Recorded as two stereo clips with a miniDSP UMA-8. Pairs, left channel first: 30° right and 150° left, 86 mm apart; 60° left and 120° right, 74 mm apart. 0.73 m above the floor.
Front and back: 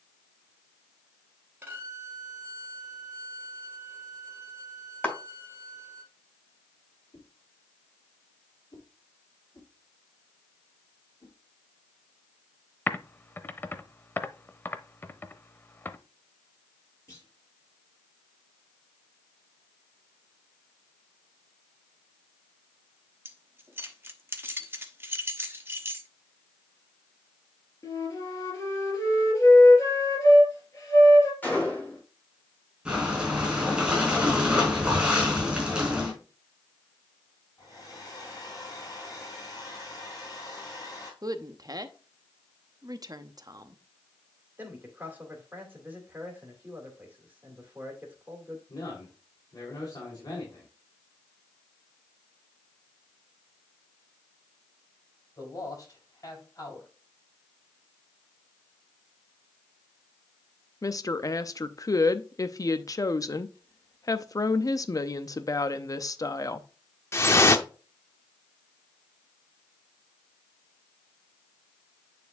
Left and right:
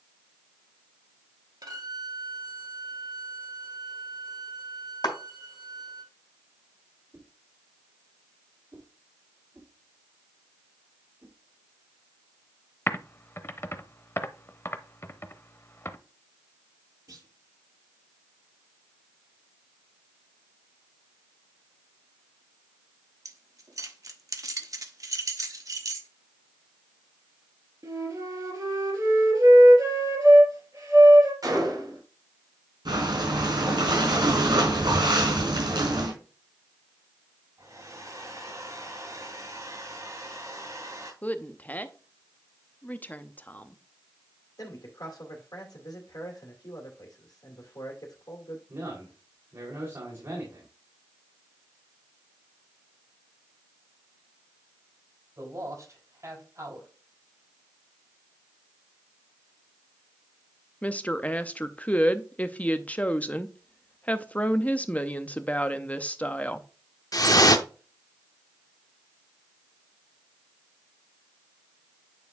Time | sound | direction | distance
1.6 | a violin | 145° right | 1.5 m
5.0 | a clap | 45° left | 3 m
7.1 | a whoosh | 65° right | 2.5 m
12.9 | typing on a keyboard | 25° left | 0.6 m
17.1 | a clunk | 85° right | 5 m
23.2 | keys jangling | 150° right | 0.9 m
27.8 | a flute | 85° right | 3.5 m
31.4 | a gunshot | 95° right | 3 m
32.9 | breathing | 130° right | 4 m
37.6 | a hair dryer | 75° right | 4.5 m
41.2 | a woman speaking | 125° left | 0.7 m
44.6 | a man speaking | 85° left | 2.5 m
48.7 | a man speaking | 75° right | 3.5 m
55.4 | a man speaking | 75° right | 4.5 m
60.8 | a woman speaking | 5° right | 0.6 m
67.1 | dripping | 30° left | 0.7 m